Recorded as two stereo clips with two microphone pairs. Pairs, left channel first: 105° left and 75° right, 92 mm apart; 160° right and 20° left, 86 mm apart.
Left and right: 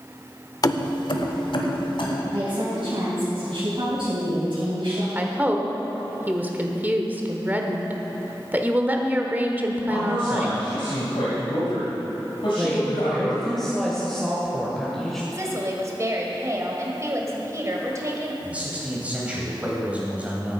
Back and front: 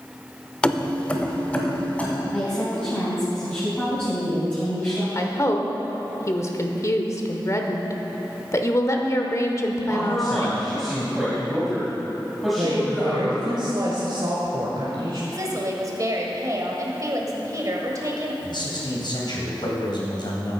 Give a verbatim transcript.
I accept the chance as a cheap opportunity to obtain the shot. I hope, he was confused and reddened, that you will let me arrange and plan our night. She seemed quite bewildered. But she would die with a slice of salt pork on each. Cicely was very pale, and Felix and Peter were taken. The sixteenth century plagiarism was unknown.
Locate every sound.
0.6 s keys jangling: 125° left, 0.7 m
2.3 s a woman speaking: 90° right, 4 m
5.2 s a woman speaking: 135° right, 1.1 m
9.9 s a man speaking: 110° left, 2.5 m
12.6 s a woman speaking: 20° left, 1.6 m
15.3 s a woman speaking: 25° right, 1.6 m
18.4 s a man speaking: 150° right, 3 m